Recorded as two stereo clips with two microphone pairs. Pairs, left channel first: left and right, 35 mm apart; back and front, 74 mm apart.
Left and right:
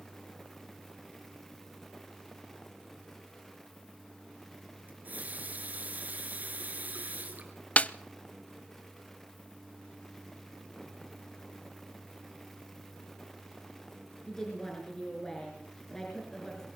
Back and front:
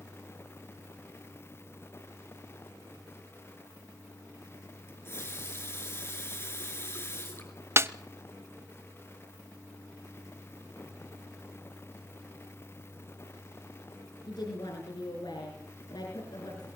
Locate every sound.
4.9 s a running tap: 125° right, 4 m
7.8 s a snare drum: 55° left, 0.7 m
14.3 s a woman speaking: 170° left, 5 m